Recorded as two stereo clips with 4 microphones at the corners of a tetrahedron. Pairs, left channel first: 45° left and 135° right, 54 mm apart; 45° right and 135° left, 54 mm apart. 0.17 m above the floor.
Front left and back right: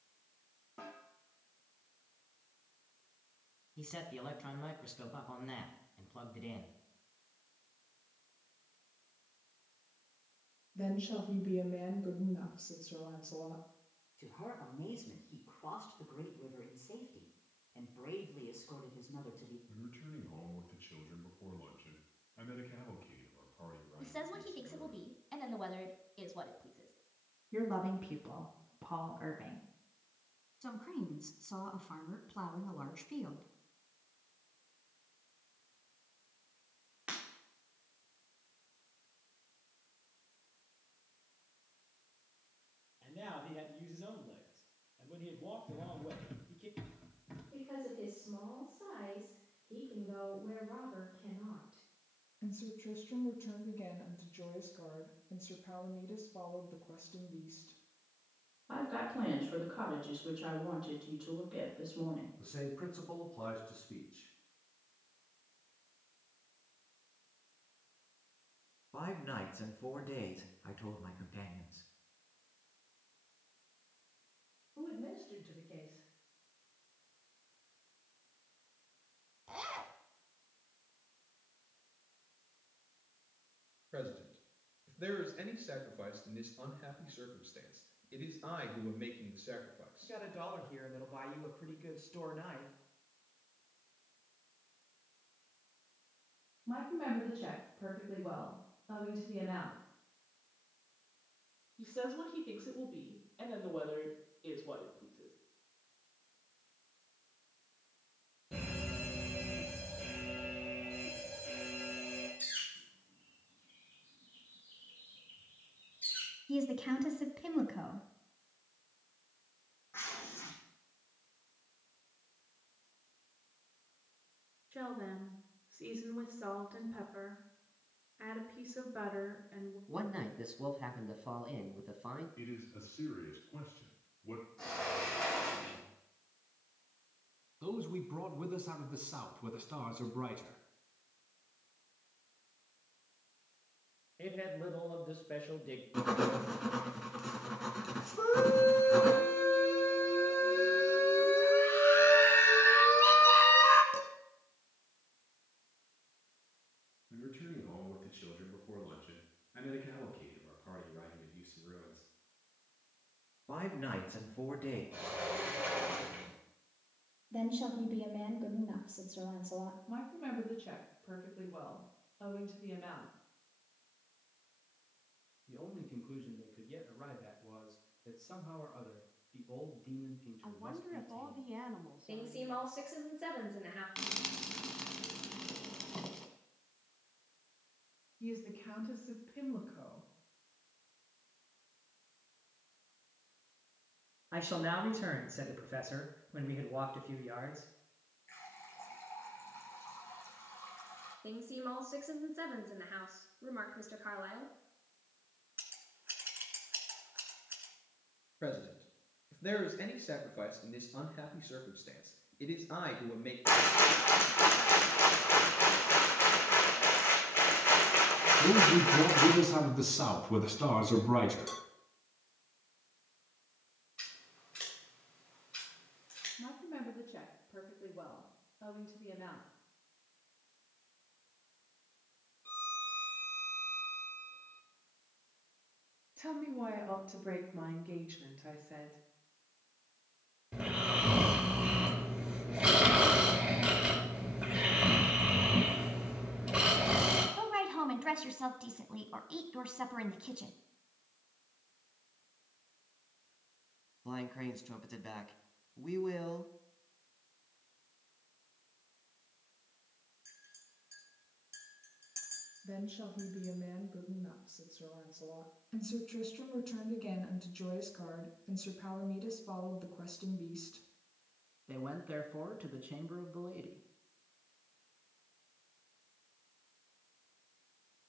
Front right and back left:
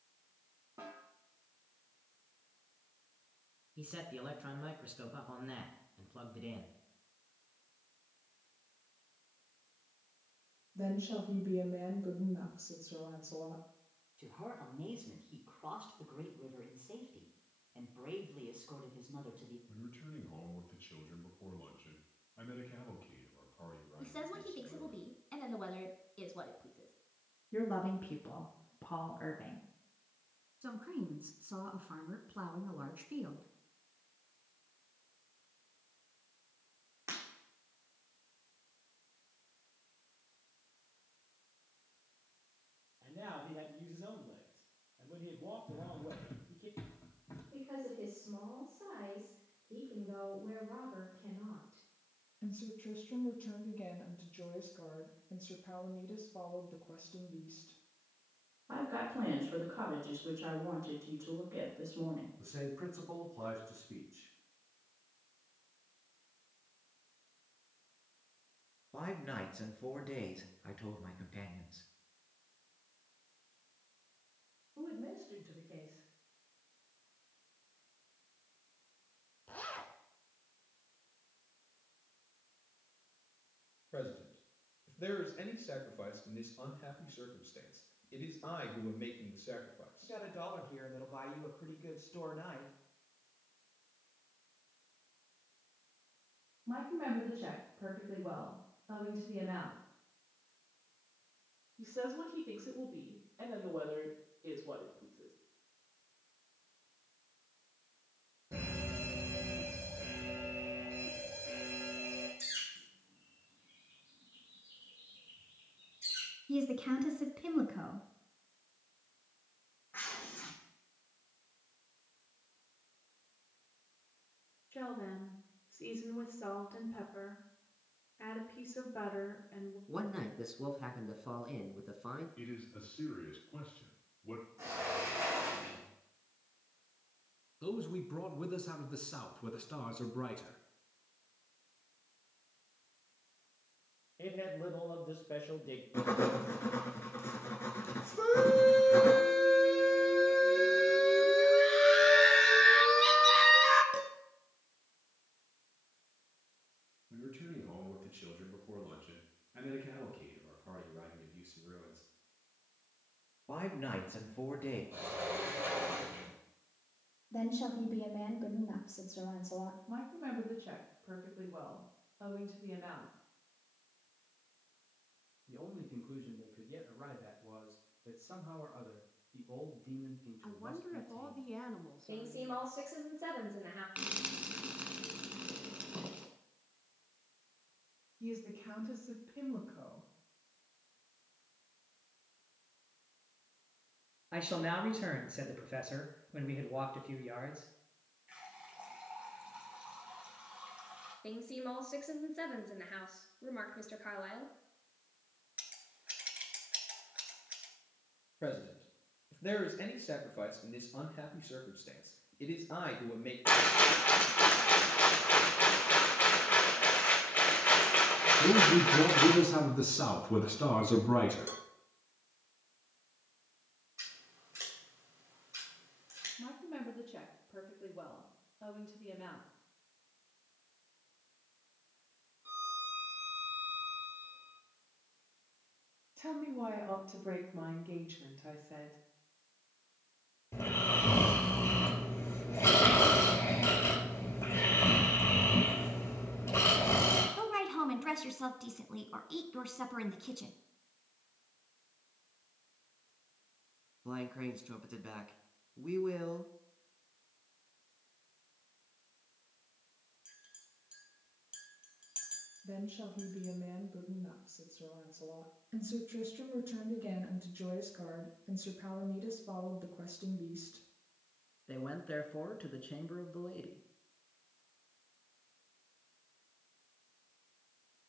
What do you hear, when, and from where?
0.8 s a snare drum: 125° left, 4 m
3.8 s a man speaking: 105° left, 1.9 m
10.8 s a woman speaking: 115° left, 4.5 m
14.2 s a man speaking: 70° left, 3.5 m
19.7 s a man speaking: straight ahead, 4 m
24.0 s a woman speaking: 25° right, 1.0 m
27.5 s a woman speaking: 70° right, 2 m
30.6 s a woman speaking: 115° left, 1.5 m
37.1 s breaking glass: 155° left, 6 m
43.0 s a man speaking: 140° left, 4.5 m
45.7 s cutlery clinking: 50° right, 2 m
47.5 s a woman speaking: 155° left, 6 m
52.4 s a woman speaking: 20° left, 3.5 m
58.7 s a woman speaking: 145° left, 7 m
62.4 s a man speaking: 110° left, 6 m
68.9 s a man speaking: 25° left, 2 m
74.8 s a woman speaking: 115° left, 6 m
79.5 s a zipper: 80° right, 0.9 m
83.9 s a man speaking: 80° right, 3 m
90.0 s a man speaking: 30° right, 3 m
96.7 s a woman speaking: 140° left, 5.5 m
101.8 s a woman speaking: 120° left, 6 m
108.5 s an alarm: 135° left, 7 m
112.4 s a bird: 100° left, 4.5 m
116.5 s a woman speaking: 170° left, 1.1 m
119.9 s tearing paper: 5° left, 3 m
124.7 s a woman speaking: 80° right, 3 m
129.9 s a man speaking: 160° right, 1.4 m
132.4 s a man speaking: 15° left, 4 m
134.6 s a sliding door: 125° left, 7 m
137.6 s a man speaking: 100° right, 1.4 m
144.2 s a man speaking: 15° right, 2.5 m
145.9 s writing: 50° right, 1.9 m
148.2 s a scream: 35° left, 1.7 m
153.9 s dishes clattering: 80° left, 1.3 m
157.1 s a man speaking: 90° left, 3.5 m
163.5 s a man speaking: 5° right, 3 m
164.9 s a sliding door: 175° left, 4 m
167.3 s a woman speaking: 75° right, 3 m
169.9 s a woman speaking: 120° left, 5.5 m
175.5 s a man speaking: 125° left, 4.5 m
180.4 s a woman speaking: 105° right, 1.2 m
182.1 s a woman speaking: 150° left, 3.5 m
184.0 s frying: 110° left, 1.3 m
188.2 s a woman speaking: 100° left, 4 m
194.3 s a man speaking: 160° right, 2 m
198.3 s a running tap: 70° left, 2.5 m
201.2 s a woman speaking: 125° right, 2 m
205.6 s scissors: 170° right, 1.4 m
208.4 s a man speaking: straight ahead, 2.5 m
213.4 s a rattle: 5° left, 3.5 m
218.4 s a man speaking: 40° right, 1.9 m
221.5 s a cowbell: 130° left, 0.6 m
224.0 s scissors: 115° left, 6.5 m
226.4 s a woman speaking: 40° left, 3 m
232.4 s a violin: 90° left, 0.9 m
236.2 s a woman speaking: 170° left, 3.5 m
240.5 s snoring: 65° right, 3.5 m
247.4 s a woman speaking: 145° right, 1.1 m
254.1 s a man speaking: 120° left, 1.0 m
260.2 s a clink: 155° right, 2.5 m
262.6 s a woman speaking: 165° left, 3 m
265.7 s a woman speaking: 125° left, 2.5 m
271.7 s a man speaking: 95° right, 1.6 m